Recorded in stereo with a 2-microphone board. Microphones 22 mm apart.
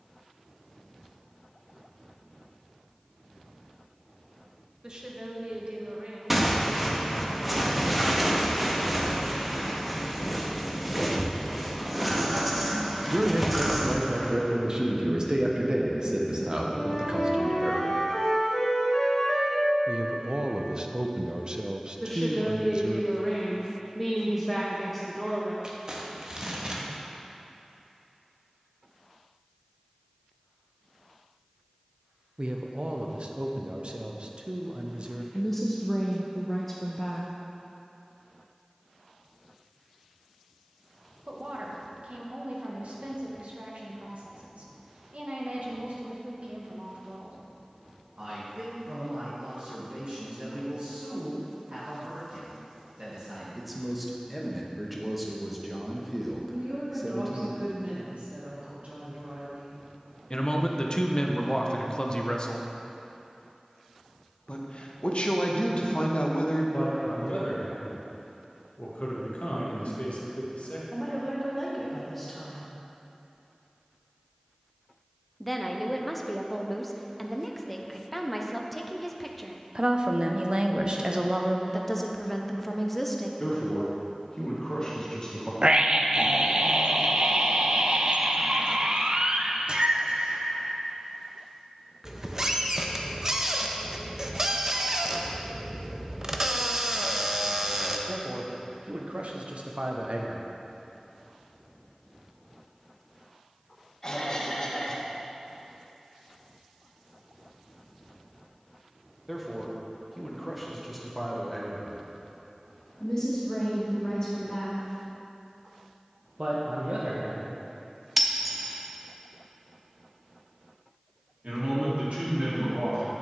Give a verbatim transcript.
During earthquakes, life might break when the machine viewers stay after days, said Pascal, one of the costumed airmen. We have all of us opened ourselves The too Chevalier de unreservedly. Lorraine, leaning his back against the doorway. We have all of us opened ourselves too unreservedly. And this is Rain, who writes from back. But water came only from expensive extraction processes, and I imagine most of the food came from off-world. I think from my observations that we will soon have a hurricane, said the Its scientist. most eminent virtuoso was John Field, New York are dogs with good seventeen hundred. men, said Uncle John dryly. In a moment, the two men were locked in a clumsy wrestle. But what shall I do to find out whether... But on the other hand, what could have become in the space of fifty seconds? I might have learned to like it by this time. Then I knew it must be a bull moose, and the next thing I found myself taking his picture. Cut off from them, he languished as a lover, but that doesn't prevent them from existing. Therefore, he would crush his justification. Therefore, he would crush his justifiable anger. Therefore, he would crush his justifiable anger. And this is Rain, who writes from back. But on the other hand... In a moment, the two men were locked in a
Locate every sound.
4.8 s a woman speaking: 35° right (ahead or behind), 0.9 m; by 6.2 s 70° right (ahead or behind), 1.4 m
6.3 s tearing paper: 5° right (ahead or behind), 1.0 m
13.1 s a man speaking: 35° right (ahead or behind), 0.9 m
16.7 s a flute: 40° left (ahead or behind), 1.7 m
19.9 s a man speaking: 40° right (ahead or behind), 0.6 m
22.0 s a woman speaking: 10° right (ahead or behind), 0.8 m
25.6 s crumpling: 35° right (ahead or behind), 0.9 m
32.4 s a man speaking: 55° right (ahead or behind), 0.7 m
35.3 s a woman speaking: 10° left (ahead or behind), 0.6 m
41.3 s a woman speaking: 80° right, 1.3 m
48.2 s a man speaking: 50° right (ahead or behind), 2.0 m
53.5 s a man speaking: 5° right (ahead or behind), 1.1 m
56.5 s a woman speaking: 85° right, 2 m
60.3 s a man speaking: 40° left (ahead or behind), 0.7 m
64.5 s a man speaking: 60° left (ahead or behind), 0.9 m
66.7 s a man speaking: 90° left, 1.6 m
70.9 s a woman speaking: centre (ahead or behind), 2.5 m
75.4 s a woman speaking: 5° left (ahead or behind), 0.6 m
79.8 s a woman speaking: 45° right (ahead or behind), 0.7 m
81.7 s a woman speaking: 10° left (ahead or behind), 0.7 m
83.4 s a man speaking: 35° left (ahead or behind), 1.6 m
85.6 s a scream: 45° right (ahead or behind), 0.6 m
92.0 s a squeak: 20° right (ahead or behind), 0.5 m
98.1 s a man speaking: 75° right (ahead or behind), 0.7 m
104.0 s a cough: 35° left (ahead or behind), 1.2 m
109.3 s a man speaking: centre (ahead or behind), 1.3 m
113.0 s a woman speaking: 25° left (ahead or behind), 2 m
116.4 s a man speaking: 80° right, 1.0 m
118.2 s breaking glass: centre (ahead or behind), 1.1 m
121.4 s a man speaking: 70° right (ahead or behind), 2.5 m